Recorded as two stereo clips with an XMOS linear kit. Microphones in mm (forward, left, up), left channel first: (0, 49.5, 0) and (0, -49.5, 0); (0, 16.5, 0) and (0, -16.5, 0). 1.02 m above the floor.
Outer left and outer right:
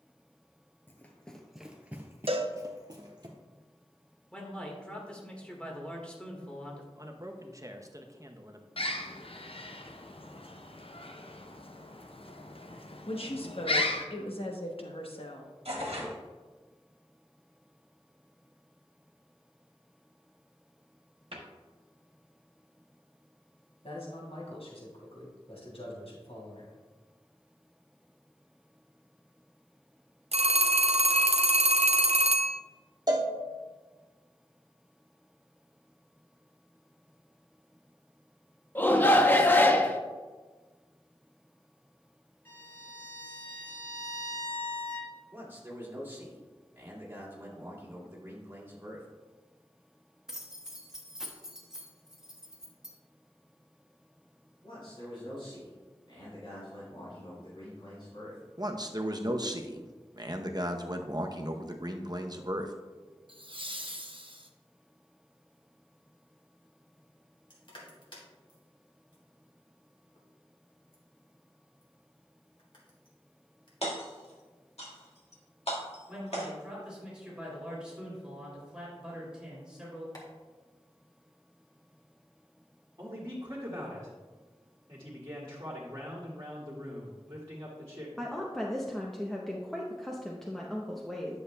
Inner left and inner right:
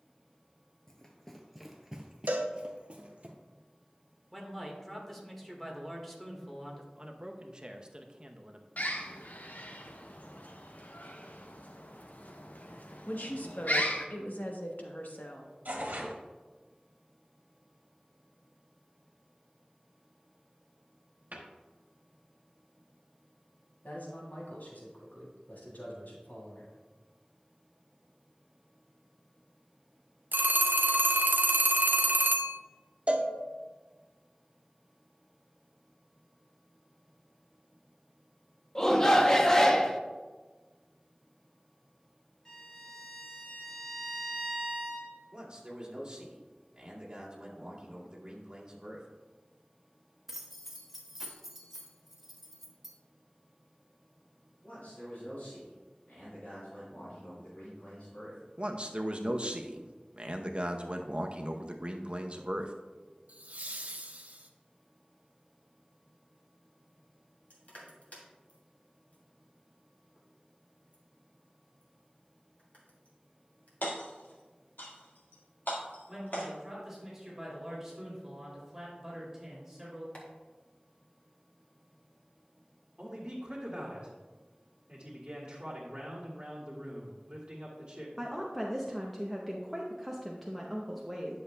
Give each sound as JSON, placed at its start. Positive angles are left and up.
{"t": 0.9, "sound": "running footsteps", "side_deg": 20, "distance_m": 1.0}
{"t": 2.3, "sound": "a cowbell", "side_deg": -65, "distance_m": 0.6}
{"t": 4.3, "sound": "a man speaking", "side_deg": 10, "distance_m": 1.4}
{"t": 7.0, "sound": "a man speaking", "side_deg": -30, "distance_m": 0.7}
{"t": 8.8, "sound": "a bird", "side_deg": 60, "distance_m": 0.6}
{"t": 13.1, "sound": "a woman speaking", "side_deg": 65, "distance_m": 1.1}
{"t": 15.7, "sound": "tearing paper", "side_deg": -75, "distance_m": 1.4}
{"t": 21.3, "sound": "a cupboard door", "side_deg": -60, "distance_m": 1.1}
{"t": 23.8, "sound": "a man speaking", "side_deg": 75, "distance_m": 2.5}
{"t": 30.3, "sound": "a phone ringing", "side_deg": -85, "distance_m": 0.5}
{"t": 33.1, "sound": "a cowbell", "side_deg": -40, "distance_m": 0.7}
{"t": 38.8, "sound": "a shout", "side_deg": 20, "distance_m": 0.5}
{"t": 42.5, "sound": "a violin", "side_deg": 25, "distance_m": 3.0}
{"t": 45.3, "sound": "a man speaking", "side_deg": -20, "distance_m": 2.0}
{"t": 50.3, "sound": "keys jangling", "side_deg": -5, "distance_m": 1.3}
{"t": 54.6, "sound": "a man speaking", "side_deg": 50, "distance_m": 3.0}
{"t": 58.6, "sound": "a man speaking", "side_deg": -40, "distance_m": 0.7}
{"t": 63.3, "sound": "laughter", "side_deg": -55, "distance_m": 0.9}
{"t": 67.5, "sound": "crushing", "side_deg": 55, "distance_m": 2.5}
{"t": 73.8, "sound": "hammering", "side_deg": 80, "distance_m": 1.7}
{"t": 76.1, "sound": "a man speaking", "side_deg": -10, "distance_m": 3.0}
{"t": 80.2, "sound": "tapping", "side_deg": 40, "distance_m": 1.8}
{"t": 83.0, "sound": "a man speaking", "side_deg": -35, "distance_m": 1.7}
{"t": 88.2, "sound": "a woman speaking", "side_deg": 0, "distance_m": 0.7}